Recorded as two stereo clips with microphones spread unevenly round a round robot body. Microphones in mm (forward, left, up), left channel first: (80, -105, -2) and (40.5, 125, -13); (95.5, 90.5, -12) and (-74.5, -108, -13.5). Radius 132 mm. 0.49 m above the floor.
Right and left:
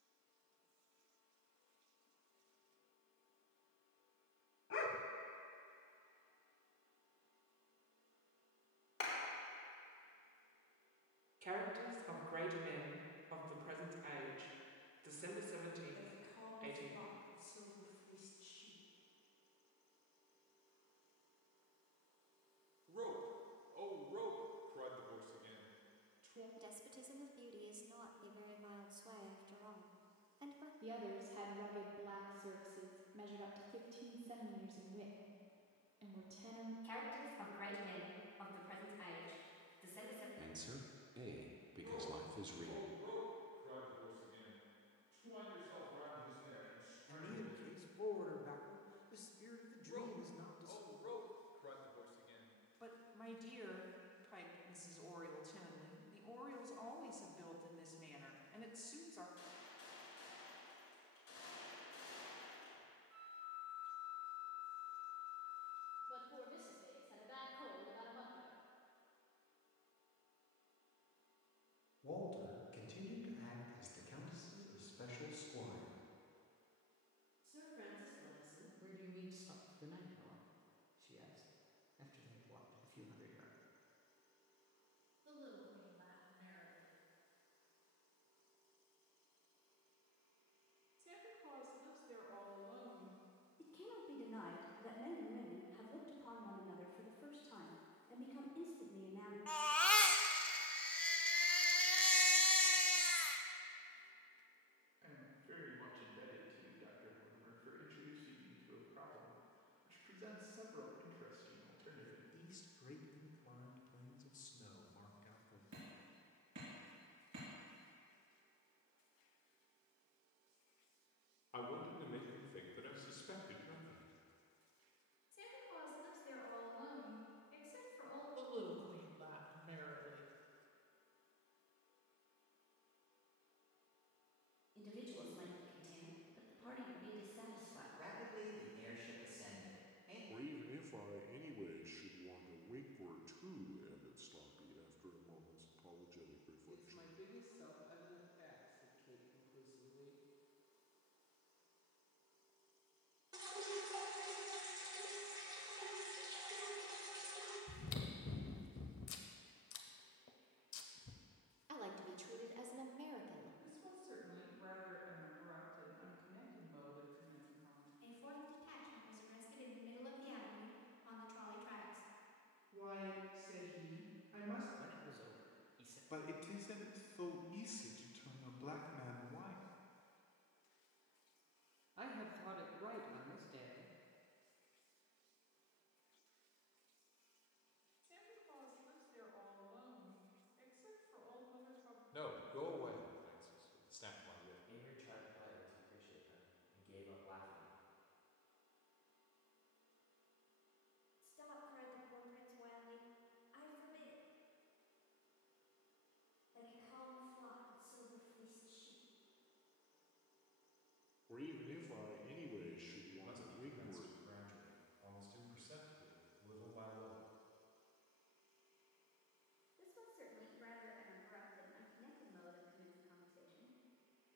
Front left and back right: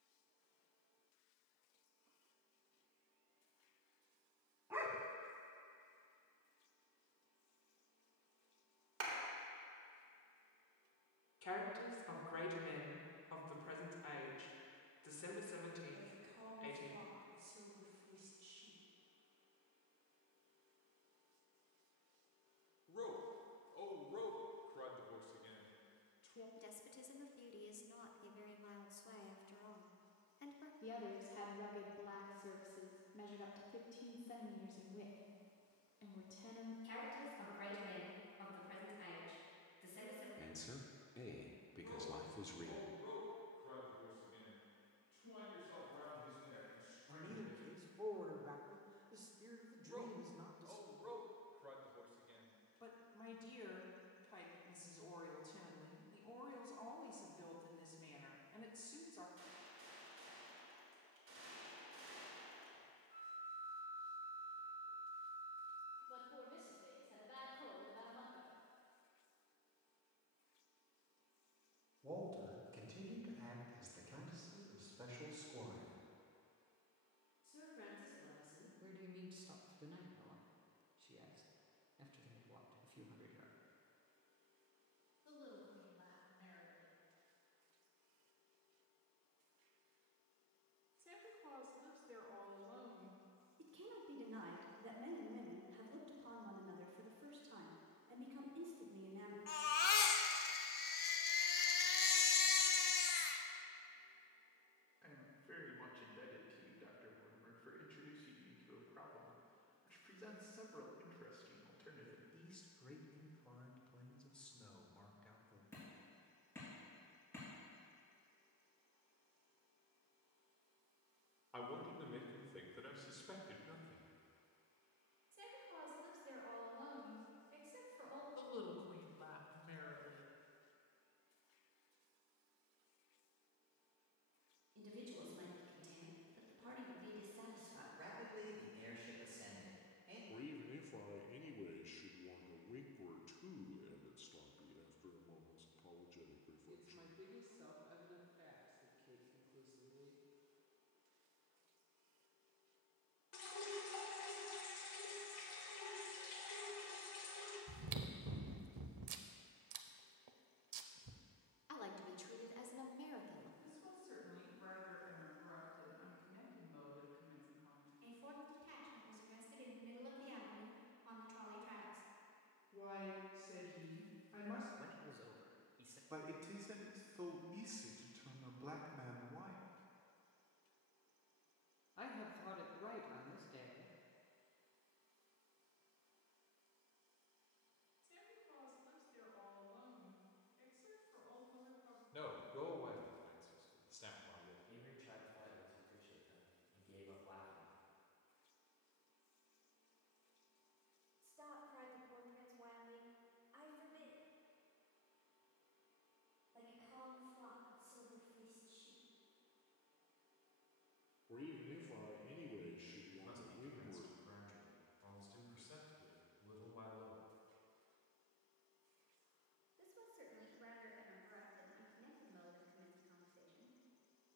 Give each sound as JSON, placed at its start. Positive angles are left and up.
{"t": 4.7, "sound": "a dog barking", "azimuth_deg": -50, "distance_m": 0.9}
{"t": 9.0, "sound": "a clap", "azimuth_deg": -125, "distance_m": 1.6}
{"t": 11.4, "sound": "a woman speaking", "azimuth_deg": 65, "distance_m": 1.5}
{"t": 15.9, "sound": "a woman speaking", "azimuth_deg": -80, "distance_m": 2.5}
{"t": 22.9, "sound": "a man speaking", "azimuth_deg": 75, "distance_m": 1.1}
{"t": 26.6, "sound": "a woman speaking", "azimuth_deg": 45, "distance_m": 0.8}
{"t": 30.8, "sound": "a woman speaking", "azimuth_deg": 75, "distance_m": 0.8}
{"t": 36.8, "sound": "a woman speaking", "azimuth_deg": 0, "distance_m": 3.0}
{"t": 40.4, "sound": "a man speaking", "azimuth_deg": 105, "distance_m": 0.7}
{"t": 41.8, "sound": "a man speaking", "azimuth_deg": 70, "distance_m": 2.5}
{"t": 47.1, "sound": "a man speaking", "azimuth_deg": -60, "distance_m": 0.9}
{"t": 49.9, "sound": "a man speaking", "azimuth_deg": -45, "distance_m": 1.4}
{"t": 52.8, "sound": "a woman speaking", "azimuth_deg": 15, "distance_m": 1.2}
{"t": 59.4, "sound": "a gunshot", "azimuth_deg": -95, "distance_m": 2.0}
{"t": 63.1, "sound": "a flute", "azimuth_deg": 30, "distance_m": 1.0}
{"t": 66.1, "sound": "a woman speaking", "azimuth_deg": -10, "distance_m": 1.3}
{"t": 72.0, "sound": "a man speaking", "azimuth_deg": -60, "distance_m": 1.8}
{"t": 77.4, "sound": "a woman speaking", "azimuth_deg": 85, "distance_m": 1.3}
{"t": 78.8, "sound": "a man speaking", "azimuth_deg": 165, "distance_m": 1.1}
{"t": 85.2, "sound": "a woman speaking", "azimuth_deg": 65, "distance_m": 3.0}
{"t": 91.0, "sound": "a woman speaking", "azimuth_deg": 150, "distance_m": 1.1}
{"t": 93.6, "sound": "a woman speaking", "azimuth_deg": -160, "distance_m": 1.2}
{"t": 99.5, "sound": "a baby crying", "azimuth_deg": 5, "distance_m": 0.6}
{"t": 105.0, "sound": "a man speaking", "azimuth_deg": 130, "distance_m": 1.4}
{"t": 112.0, "sound": "a man speaking", "azimuth_deg": -35, "distance_m": 1.1}
{"t": 115.7, "sound": "hammering", "azimuth_deg": 130, "distance_m": 3.5}
{"t": 121.5, "sound": "a man speaking", "azimuth_deg": -40, "distance_m": 1.6}
{"t": 125.3, "sound": "a woman speaking", "azimuth_deg": -80, "distance_m": 2.0}
{"t": 128.3, "sound": "a woman speaking", "azimuth_deg": 45, "distance_m": 1.4}
{"t": 134.8, "sound": "a woman speaking", "azimuth_deg": -165, "distance_m": 1.4}
{"t": 137.9, "sound": "a man speaking", "azimuth_deg": 165, "distance_m": 2.0}
{"t": 140.3, "sound": "a man speaking", "azimuth_deg": 50, "distance_m": 0.7}
{"t": 146.7, "sound": "a woman speaking", "azimuth_deg": -100, "distance_m": 1.0}
{"t": 153.3, "sound": "dripping", "azimuth_deg": 30, "distance_m": 1.4}
{"t": 157.7, "sound": "chewing", "azimuth_deg": -125, "distance_m": 0.6}
{"t": 161.7, "sound": "a woman speaking", "azimuth_deg": 55, "distance_m": 1.0}
{"t": 163.6, "sound": "a woman speaking", "azimuth_deg": 30, "distance_m": 3.5}
{"t": 168.0, "sound": "a woman speaking", "azimuth_deg": -85, "distance_m": 2.5}
{"t": 172.7, "sound": "a woman speaking", "azimuth_deg": 105, "distance_m": 1.4}
{"t": 174.8, "sound": "a man speaking", "azimuth_deg": 150, "distance_m": 1.0}
{"t": 176.1, "sound": "a man speaking", "azimuth_deg": -70, "distance_m": 0.9}
{"t": 182.0, "sound": "a man speaking", "azimuth_deg": 95, "distance_m": 0.7}
{"t": 188.0, "sound": "a woman speaking", "azimuth_deg": 20, "distance_m": 3.0}
{"t": 192.1, "sound": "a man speaking", "azimuth_deg": -15, "distance_m": 1.2}
{"t": 194.7, "sound": "a man speaking", "azimuth_deg": -25, "distance_m": 2.5}
{"t": 201.2, "sound": "a woman speaking", "azimuth_deg": -55, "distance_m": 2.5}
{"t": 206.5, "sound": "a woman speaking", "azimuth_deg": -55, "distance_m": 2.5}
{"t": 211.3, "sound": "a man speaking", "azimuth_deg": 10, "distance_m": 0.8}
{"t": 213.1, "sound": "a man speaking", "azimuth_deg": 55, "distance_m": 2.0}
{"t": 219.8, "sound": "a woman speaking", "azimuth_deg": -160, "distance_m": 1.8}